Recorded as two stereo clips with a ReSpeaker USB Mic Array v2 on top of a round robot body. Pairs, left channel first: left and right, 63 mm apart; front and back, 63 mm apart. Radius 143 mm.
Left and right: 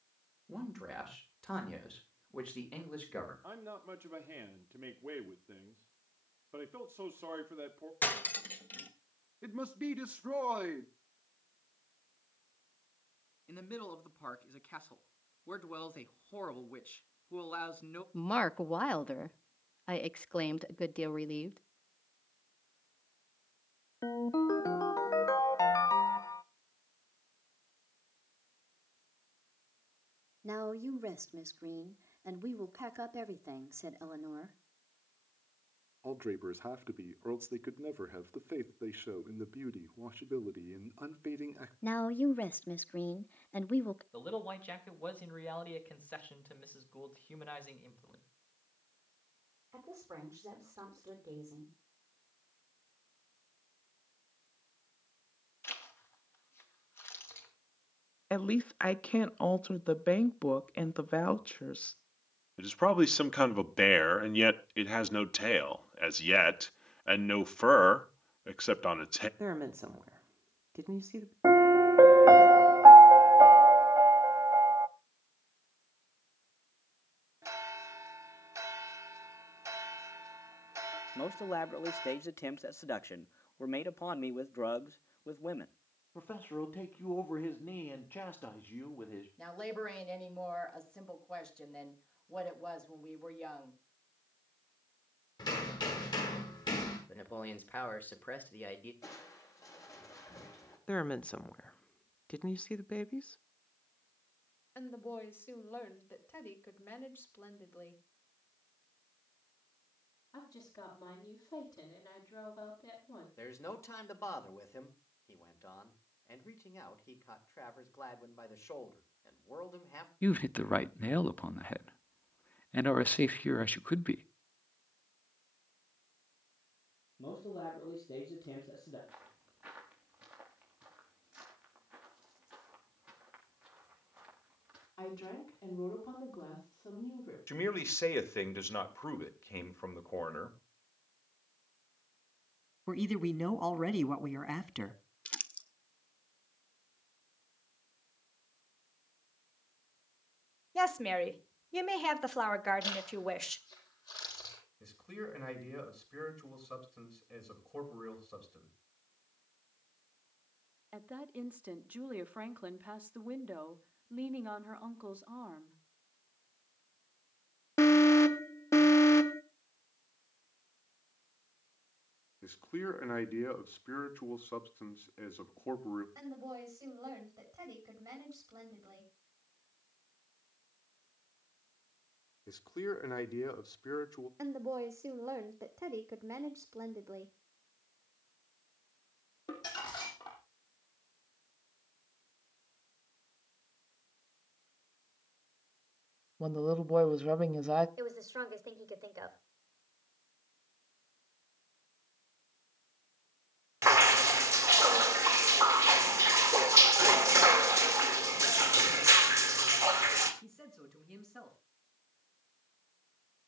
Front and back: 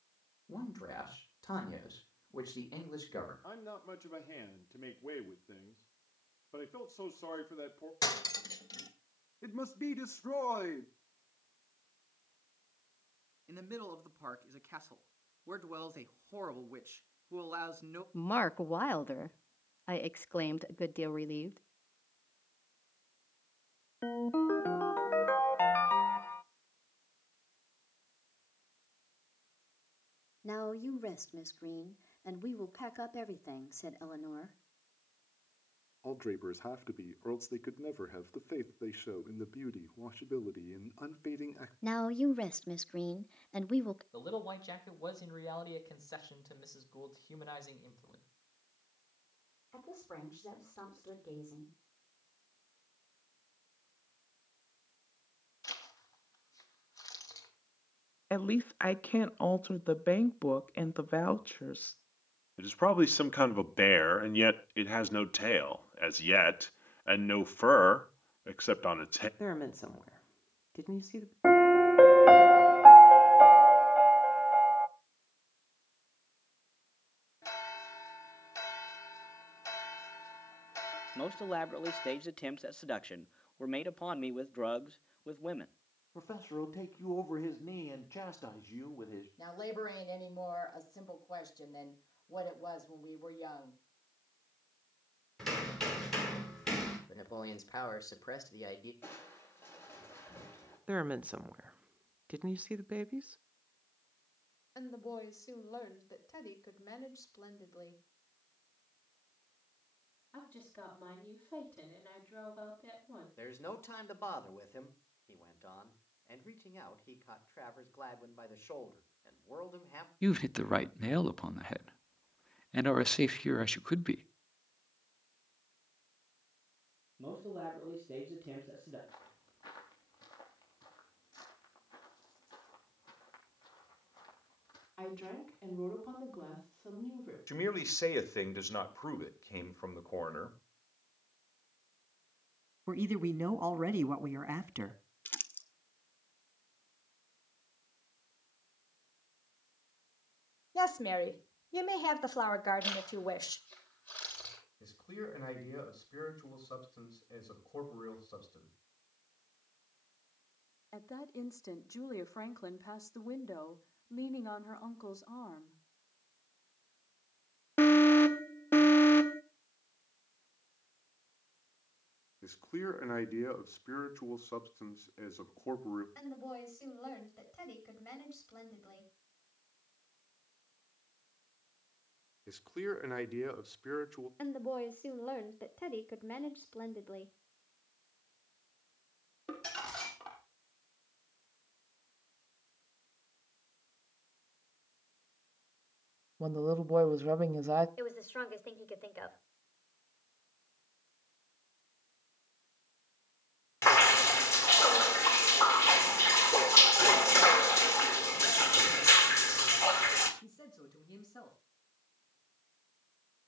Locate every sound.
0.5 s a man speaking: 5° right, 3 m; by 3.3 s 25° left, 3.5 m
3.4 s a man speaking: 30° right, 1.4 m
8.0 s cutlery clinking: 25° left, 1.9 m
9.4 s a man speaking: 25° right, 1.3 m
13.5 s a man speaking: 140° left, 1.4 m
18.1 s a woman speaking: 30° left, 0.8 m
24.0 s a ringtone: 55° left, 0.6 m
30.4 s a woman speaking: 45° right, 1.4 m
36.0 s a man speaking: 40° right, 1.6 m
41.8 s a woman speaking: 60° left, 0.9 m
44.1 s a man speaking: 25° left, 3.5 m
49.7 s a woman speaking: 40° right, 4 m
55.6 s a zipper: 35° left, 2.5 m
58.3 s a woman speaking: 40° left, 0.7 m
62.6 s a man speaking: 20° left, 1.1 m
69.4 s a woman speaking: 45° right, 1.1 m
71.4 s a piano: 100° right, 1.0 m
77.4 s a bell: 45° right, 2 m
81.2 s a man speaking: 70° left, 0.9 m
86.2 s a man speaking: 35° left, 2.0 m
89.4 s a woman speaking: 10° left, 5 m
95.4 s hammering: 85° left, 9 m
97.1 s a man speaking: 25° left, 2.0 m
99.0 s crushing: 55° left, 5.5 m
100.9 s a woman speaking: 140° left, 0.8 m
104.8 s a woman speaking: 35° left, 3.5 m
110.3 s a woman speaking: 70° left, 9.5 m
113.4 s a man speaking: 50° left, 3 m
120.2 s a man speaking: 70° left, 0.8 m
127.2 s a man speaking: 115° left, 8.5 m
129.1 s footsteps: 15° right, 4 m
135.0 s a woman speaking: 75° left, 6.5 m
137.5 s a man speaking: 40° left, 2 m
142.9 s a man speaking: 170° left, 1.3 m
145.2 s crumpling: 35° left, 1.1 m
150.8 s a woman speaking: 5° left, 1.9 m
152.8 s a zipper: 70° left, 9.5 m
154.8 s a man speaking: 5° left, 7.5 m
160.9 s a woman speaking: 25° right, 1.7 m
167.8 s an alarm: 50° left, 1.3 m
172.4 s a man speaking: 40° left, 2 m
176.2 s a woman speaking: 50° right, 8 m
182.5 s a man speaking: 90° left, 1.5 m
184.4 s a woman speaking: 60° right, 1.3 m
189.5 s crumpling: 80° left, 5.5 m
196.4 s a woman speaking: 165° right, 0.8 m
198.0 s a woman speaking: 55° right, 2.5 m
203.8 s dripping: 45° right, 3 m
210.4 s a man speaking: 5° left, 7 m